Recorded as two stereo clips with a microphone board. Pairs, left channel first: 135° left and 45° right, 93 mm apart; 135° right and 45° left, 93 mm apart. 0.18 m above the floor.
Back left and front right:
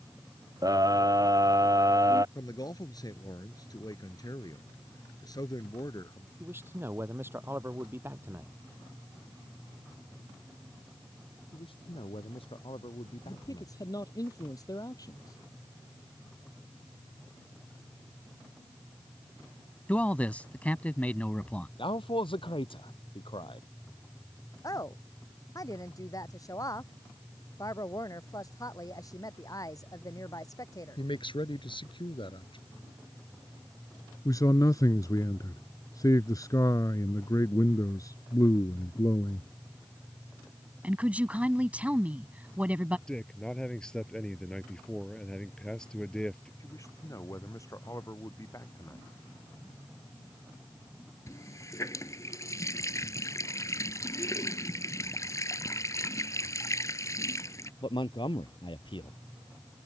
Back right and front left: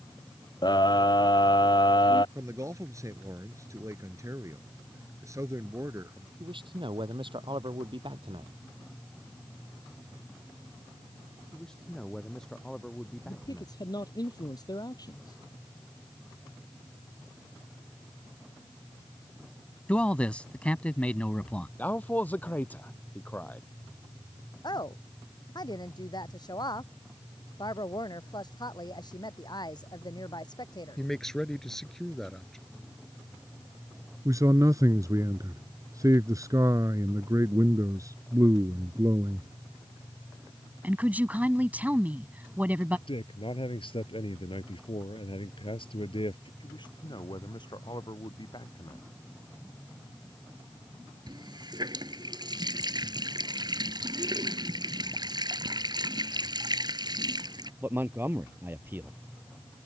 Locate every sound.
0.6 s a scream: 95° right
2.4 s a man speaking: 95° left
6.4 s a man speaking: 20° left
11.5 s a man speaking: 140° left
13.2 s a man speaking: straight behind
19.9 s a man speaking: 175° left
21.8 s a man speaking: 155° left
24.6 s a woman speaking: 175° right
31.0 s a man speaking: 140° left
34.2 s a man speaking: 90° left
40.8 s a woman speaking: 5° left
43.1 s a man speaking: 145° right
46.6 s a man speaking: 170° right
51.3 s a running tap: 85° left
57.8 s a man speaking: 115° left